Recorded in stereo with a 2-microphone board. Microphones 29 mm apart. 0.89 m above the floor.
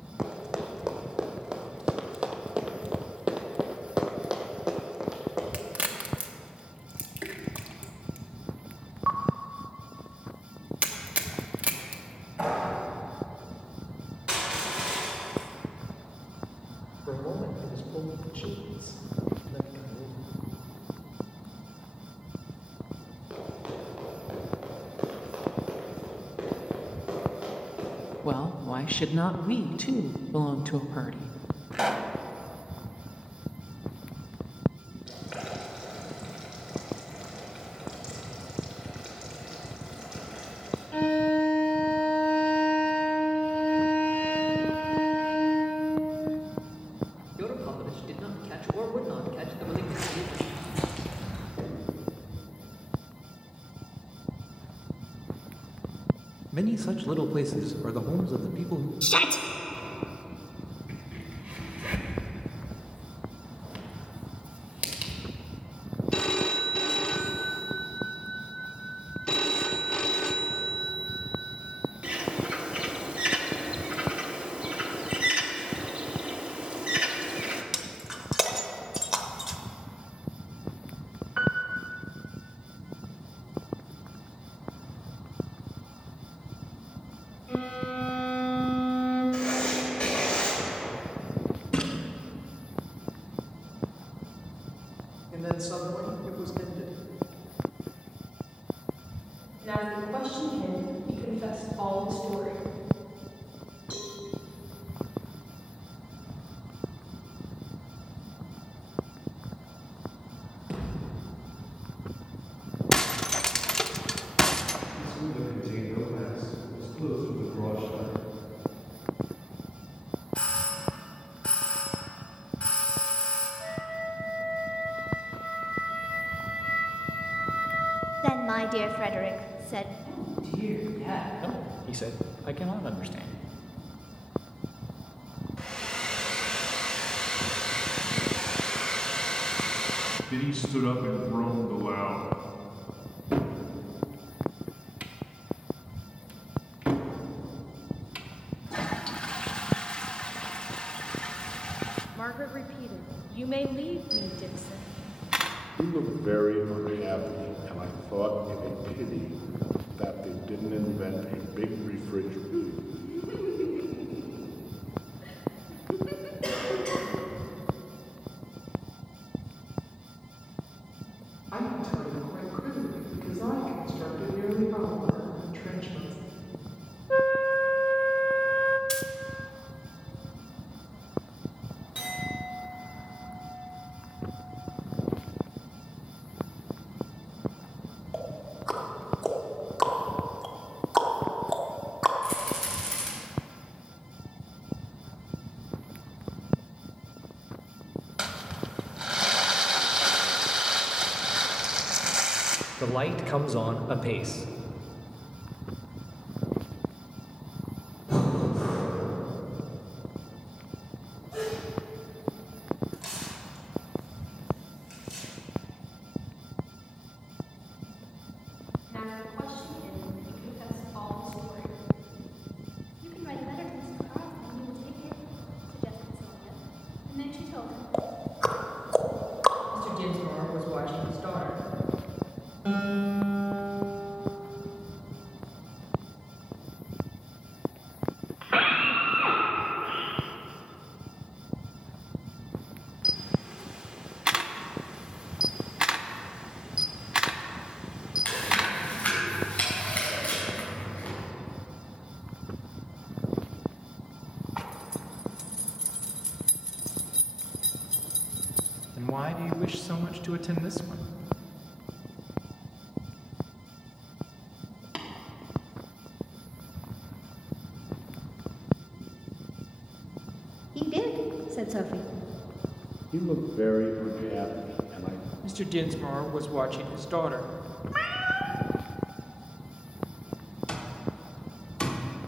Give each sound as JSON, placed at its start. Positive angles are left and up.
{"t": 0.2, "sound": "running footsteps", "side_deg": -30, "distance_m": 1.9}
{"t": 5.5, "sound": "a crack", "side_deg": -80, "distance_m": 1.0}
{"t": 12.4, "sound": "a clap", "side_deg": -75, "distance_m": 5.0}
{"t": 14.3, "sound": "crushing", "side_deg": -45, "distance_m": 3.5}
{"t": 17.1, "sound": "a man speaking", "side_deg": 65, "distance_m": 2.0}
{"t": 23.3, "sound": "running footsteps", "side_deg": -50, "distance_m": 5.0}
{"t": 28.2, "sound": "a woman speaking", "side_deg": 60, "distance_m": 0.5}
{"t": 31.7, "sound": "a pop", "side_deg": -25, "distance_m": 0.7}
{"t": 35.1, "sound": "boiling", "side_deg": -30, "distance_m": 4.0}
{"t": 40.9, "sound": "a violin", "side_deg": 70, "distance_m": 1.8}
{"t": 47.4, "sound": "a man speaking", "side_deg": -45, "distance_m": 1.5}
{"t": 49.6, "sound": "footsteps", "side_deg": -10, "distance_m": 1.7}
{"t": 51.6, "sound": "knocking", "side_deg": -70, "distance_m": 1.9}
{"t": 56.5, "sound": "a man speaking", "side_deg": -10, "distance_m": 0.8}
{"t": 59.0, "sound": "a shout", "side_deg": 45, "distance_m": 0.9}
{"t": 60.9, "sound": "a crack", "side_deg": -80, "distance_m": 1.7}
{"t": 66.1, "sound": "a phone ringing", "side_deg": 30, "distance_m": 0.8}
{"t": 72.0, "sound": "a bird", "side_deg": -55, "distance_m": 1.0}
{"t": 77.7, "sound": "breaking glass", "side_deg": -20, "distance_m": 0.9}
{"t": 81.4, "sound": "a piano", "side_deg": -50, "distance_m": 1.2}
{"t": 87.5, "sound": "a violin", "side_deg": 45, "distance_m": 4.5}
{"t": 89.3, "sound": "writing", "side_deg": 35, "distance_m": 4.0}
{"t": 91.7, "sound": "a splash", "side_deg": 30, "distance_m": 1.0}
{"t": 95.3, "sound": "a woman speaking", "side_deg": -20, "distance_m": 2.5}
{"t": 99.6, "sound": "a woman speaking", "side_deg": -45, "distance_m": 3.5}
{"t": 103.9, "sound": "a cowbell", "side_deg": -85, "distance_m": 5.0}
{"t": 110.7, "sound": "a thud", "side_deg": -85, "distance_m": 5.5}
{"t": 112.9, "sound": "breaking glass", "side_deg": 20, "distance_m": 0.5}
{"t": 115.0, "sound": "a man speaking", "side_deg": 60, "distance_m": 3.0}
{"t": 120.3, "sound": "a doorbell", "side_deg": 45, "distance_m": 1.8}
{"t": 123.6, "sound": "a flute", "side_deg": -50, "distance_m": 2.0}
{"t": 128.2, "sound": "a woman speaking", "side_deg": 25, "distance_m": 0.5}
{"t": 130.0, "sound": "a woman speaking", "side_deg": 5, "distance_m": 4.5}
{"t": 131.4, "sound": "a man speaking", "side_deg": 45, "distance_m": 0.9}
{"t": 135.6, "sound": "a hair dryer", "side_deg": 25, "distance_m": 0.6}
{"t": 140.3, "sound": "a man speaking", "side_deg": 35, "distance_m": 1.1}
{"t": 143.3, "sound": "a cupboard door", "side_deg": -70, "distance_m": 0.8}
{"t": 148.7, "sound": "a toilet flushing", "side_deg": 35, "distance_m": 0.5}
{"t": 152.2, "sound": "a woman speaking", "side_deg": 40, "distance_m": 0.6}
{"t": 154.1, "sound": "a camera shutter", "side_deg": -25, "distance_m": 0.6}
{"t": 155.8, "sound": "a man speaking", "side_deg": -30, "distance_m": 1.2}
{"t": 162.5, "sound": "laughter", "side_deg": 60, "distance_m": 1.4}
{"t": 166.4, "sound": "a cough", "side_deg": 35, "distance_m": 3.5}
{"t": 171.5, "sound": "a woman speaking", "side_deg": 25, "distance_m": 3.0}
{"t": 177.1, "sound": "a flute", "side_deg": 80, "distance_m": 0.6}
{"t": 178.9, "sound": "a dropped coin", "side_deg": 25, "distance_m": 0.7}
{"t": 181.9, "sound": "a clink", "side_deg": -60, "distance_m": 2.5}
{"t": 188.1, "sound": "ticking", "side_deg": -20, "distance_m": 1.1}
{"t": 192.2, "sound": "a rattle", "side_deg": 10, "distance_m": 4.5}
{"t": 198.2, "sound": "crumpling", "side_deg": -30, "distance_m": 0.8}
{"t": 202.8, "sound": "a man speaking", "side_deg": 15, "distance_m": 0.8}
{"t": 208.1, "sound": "breathing", "side_deg": 10, "distance_m": 2.5}
{"t": 211.3, "sound": "a sneeze", "side_deg": -5, "distance_m": 4.5}
{"t": 212.9, "sound": "tearing paper", "side_deg": -20, "distance_m": 4.0}
{"t": 218.9, "sound": "a woman speaking", "side_deg": 65, "distance_m": 3.0}
{"t": 223.0, "sound": "a woman speaking", "side_deg": 30, "distance_m": 2.5}
{"t": 227.9, "sound": "ticking", "side_deg": 25, "distance_m": 0.8}
{"t": 229.7, "sound": "a woman speaking", "side_deg": -80, "distance_m": 3.5}
{"t": 232.7, "sound": "a guitar", "side_deg": -75, "distance_m": 4.0}
{"t": 238.4, "sound": "a scream", "side_deg": -60, "distance_m": 1.1}
{"t": 243.0, "sound": "a camera shutter", "side_deg": -30, "distance_m": 0.5}
{"t": 248.2, "sound": "chewing", "side_deg": 60, "distance_m": 4.5}
{"t": 254.6, "sound": "a zipper", "side_deg": -25, "distance_m": 0.7}
{"t": 259.0, "sound": "a man speaking", "side_deg": -5, "distance_m": 0.8}
{"t": 264.9, "sound": "tapping", "side_deg": -50, "distance_m": 1.4}
{"t": 270.8, "sound": "a woman speaking", "side_deg": -35, "distance_m": 1.0}
{"t": 273.1, "sound": "a man speaking", "side_deg": 55, "distance_m": 0.8}
{"t": 275.4, "sound": "a woman speaking", "side_deg": -5, "distance_m": 0.8}
{"t": 277.9, "sound": "a cat meowing", "side_deg": -15, "distance_m": 0.9}
{"t": 280.7, "sound": "an alarm clock", "side_deg": 35, "distance_m": 1.2}